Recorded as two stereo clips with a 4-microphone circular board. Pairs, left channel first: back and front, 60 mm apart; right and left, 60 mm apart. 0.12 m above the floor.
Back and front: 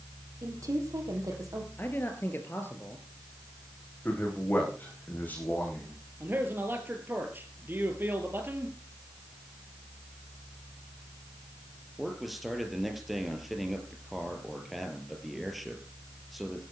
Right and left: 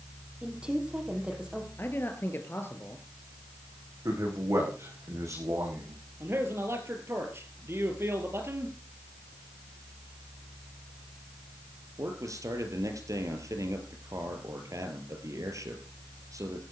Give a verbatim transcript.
In two seconds it was over. I do not think it possible. Could have wept in his longing. And here's an electric torch. Do you feel the button? Work was started the next day on fitting up the car or cabin of the airship so that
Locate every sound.
0.4 s a woman speaking: 15° left, 5 m
1.8 s a man speaking: 135° right, 2.5 m
4.0 s a man speaking: 120° left, 7.5 m
6.2 s a man speaking: 50° left, 3 m
12.0 s a man speaking: 90° left, 3.5 m